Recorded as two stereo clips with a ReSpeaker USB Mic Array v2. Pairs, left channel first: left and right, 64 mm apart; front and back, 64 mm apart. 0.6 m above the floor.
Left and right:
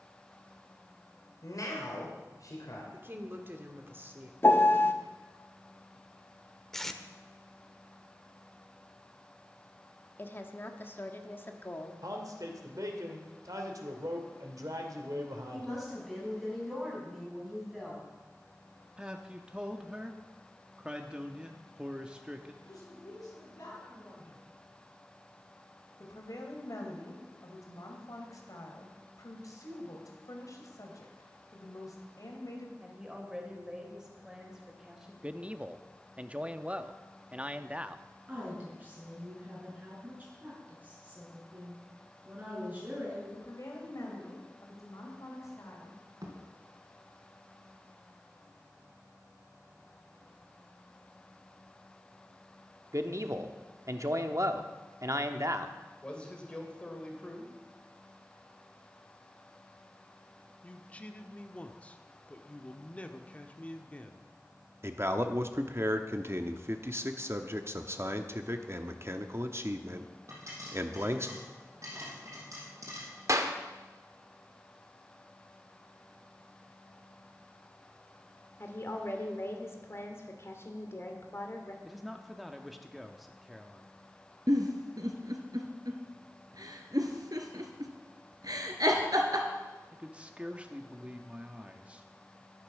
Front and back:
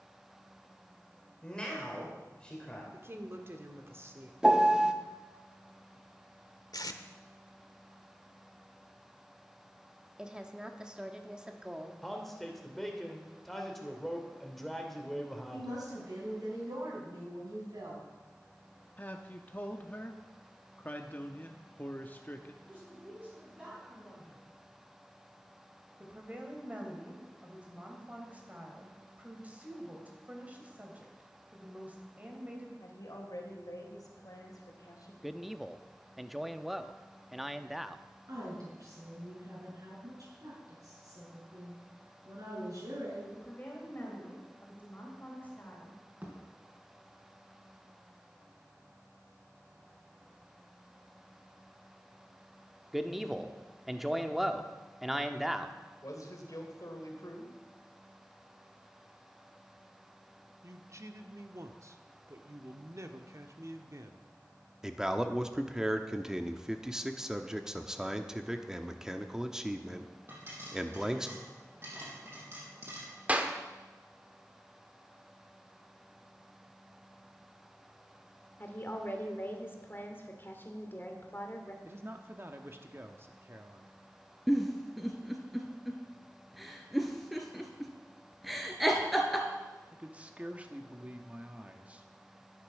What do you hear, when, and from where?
1.4 s a man speaking: 75° left, 2.5 m
2.9 s a woman speaking: 140° right, 1.5 m
4.4 s a piano: 110° left, 0.9 m
6.7 s tape being pulled: 5° left, 0.8 m
10.2 s a woman speaking: 110° left, 1.3 m
12.0 s a man speaking: 90° right, 2.5 m
15.5 s a woman speaking: straight behind, 6 m
19.0 s a man speaking: 25° right, 0.8 m
22.6 s a woman speaking: 110° left, 6.5 m
26.0 s a woman speaking: 115° left, 2.5 m
32.8 s a woman speaking: 10° right, 3 m
35.2 s a man speaking: 95° right, 0.6 m
38.3 s a woman speaking: 155° right, 6 m
43.3 s a woman speaking: 60° left, 3.5 m
46.2 s a thud: 115° right, 3.5 m
52.9 s a man speaking: 95° right, 1.0 m
56.0 s a man speaking: 20° left, 2.5 m
60.6 s a man speaking: 155° left, 1.0 m
64.8 s a man speaking: 105° right, 0.9 m
70.3 s a pop: 130° right, 5 m
73.3 s a clap: 115° right, 1.2 m
78.6 s a woman speaking: 50° left, 2 m
81.8 s a man speaking: straight behind, 0.9 m
84.5 s a giggle: 90° right, 1.7 m
89.9 s a man speaking: 140° right, 1.0 m